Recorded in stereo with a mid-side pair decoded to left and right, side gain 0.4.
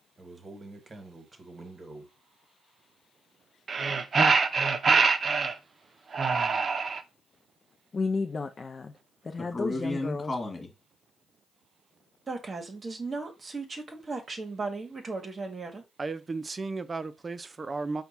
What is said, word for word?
I was holding a candle to the window. We need not add that had those young girls... colony. Sarcasm does not suit your complexion, Bunny, retorted Henrietta. I have been seeing about a place for our mo-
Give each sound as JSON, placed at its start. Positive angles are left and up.
{"t": 0.2, "sound": "a man speaking", "azimuth_deg": -30, "distance_m": 1.4}
{"t": 3.7, "sound": "breathing", "azimuth_deg": -45, "distance_m": 0.6}
{"t": 7.9, "sound": "a woman speaking", "azimuth_deg": 35, "distance_m": 0.5}
{"t": 9.4, "sound": "a man speaking", "azimuth_deg": 25, "distance_m": 1.9}
{"t": 12.3, "sound": "a woman speaking", "azimuth_deg": -35, "distance_m": 1.1}
{"t": 16.0, "sound": "a man speaking", "azimuth_deg": -30, "distance_m": 0.5}